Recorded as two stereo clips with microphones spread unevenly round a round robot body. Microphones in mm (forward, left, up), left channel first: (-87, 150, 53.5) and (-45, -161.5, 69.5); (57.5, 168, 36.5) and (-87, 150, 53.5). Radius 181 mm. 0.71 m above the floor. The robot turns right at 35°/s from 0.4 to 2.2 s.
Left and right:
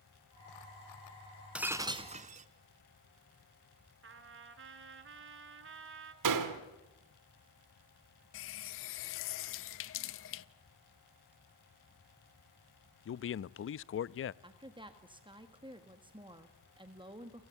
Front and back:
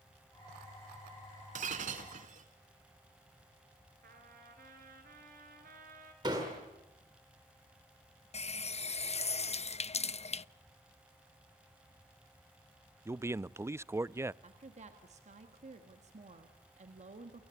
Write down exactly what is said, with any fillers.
You'll be in the police court yet. After that, the sky cleared once more, and lo and behold,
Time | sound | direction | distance
1.6 | breaking glass | 165° right | 1.1 m
4.0 | a trumpet | 130° right | 1.7 m
6.2 | a door slam | 100° right | 1.8 m
8.3 | a running tap | 50° left | 0.6 m
13.1 | a man speaking | 115° left | 0.6 m
14.4 | a woman speaking | 155° right | 1.5 m